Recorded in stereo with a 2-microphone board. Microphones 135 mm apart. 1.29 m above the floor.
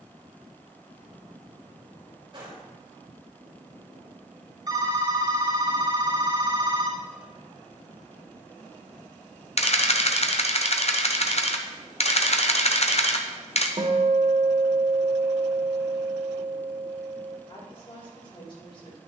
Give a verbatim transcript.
Advertising potatoes at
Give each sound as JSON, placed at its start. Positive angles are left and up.
{"t": 2.3, "sound": "a gunshot", "side_deg": -35, "distance_m": 3.0}
{"t": 4.7, "sound": "a phone ringing", "side_deg": -35, "distance_m": 1.3}
{"t": 9.6, "sound": "a camera shutter", "side_deg": 50, "distance_m": 0.7}
{"t": 13.8, "sound": "a guitar", "side_deg": -40, "distance_m": 1.2}
{"t": 17.5, "sound": "a woman speaking", "side_deg": 40, "distance_m": 4.0}